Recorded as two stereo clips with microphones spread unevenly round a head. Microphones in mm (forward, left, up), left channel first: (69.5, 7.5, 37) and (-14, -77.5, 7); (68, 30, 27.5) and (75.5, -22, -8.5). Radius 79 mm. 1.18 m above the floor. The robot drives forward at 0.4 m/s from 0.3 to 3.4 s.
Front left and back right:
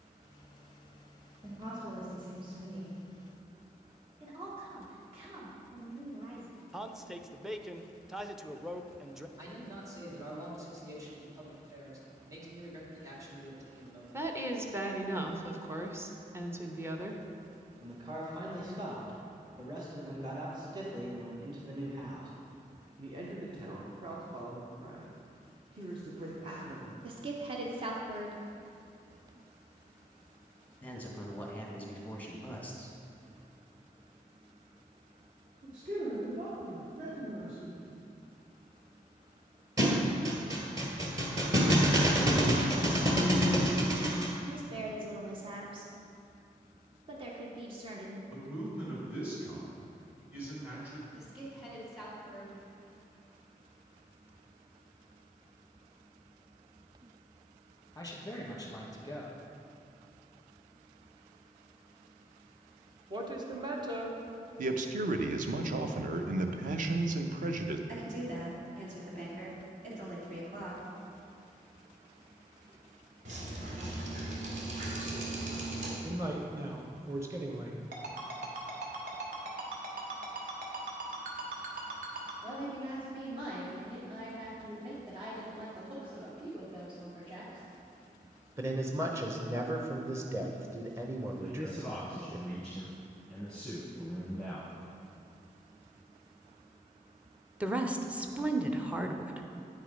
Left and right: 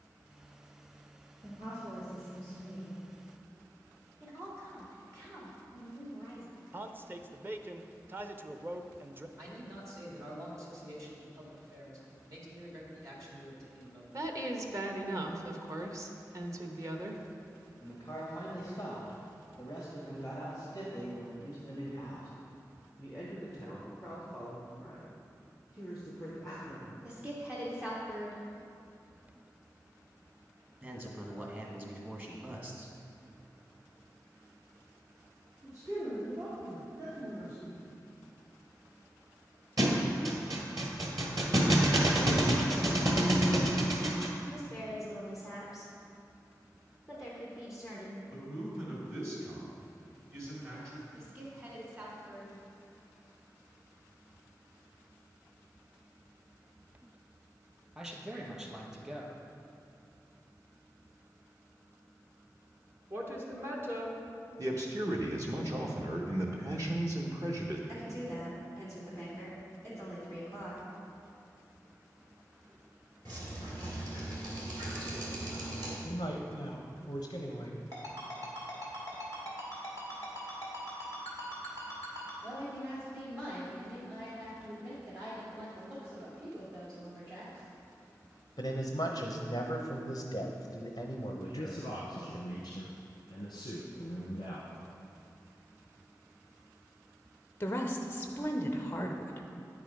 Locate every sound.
1.4 s a woman speaking: 85° right, 2 m; by 3.0 s 100° right, 2 m
4.2 s a woman speaking: 100° right, 3 m
6.7 s a man speaking: 55° right, 0.6 m
9.4 s a man speaking: 75° right, 2.5 m
14.1 s a woman speaking: 65° right, 1.0 m
17.8 s a man speaking: 175° left, 1.5 m
23.0 s a man speaking: 150° right, 0.9 m
27.0 s a woman speaking: 125° right, 0.8 m
30.8 s a man speaking: 35° right, 1.7 m
35.6 s a man speaking: 130° right, 2 m
39.8 s a thud: 70° right, 1.3 m
44.5 s a woman speaking: 140° right, 1.0 m
48.3 s a man speaking: 60° right, 3 m
51.1 s a woman speaking: 50° right, 2.5 m
58.0 s a man speaking: 20° right, 1.8 m
63.1 s a woman speaking: 95° right, 1.2 m
64.6 s a man speaking: 135° right, 0.7 m
67.9 s a woman speaking: 135° right, 2.5 m
73.2 s dripping: 115° right, 1.6 m
76.0 s a man speaking: 160° left, 0.8 m
77.9 s a ringtone: 145° right, 1.5 m
82.4 s a woman speaking: 90° right, 2.5 m
88.6 s a man speaking: 160° left, 0.7 m
91.4 s a man speaking: 135° left, 0.9 m
97.6 s a woman speaking: 160° right, 0.5 m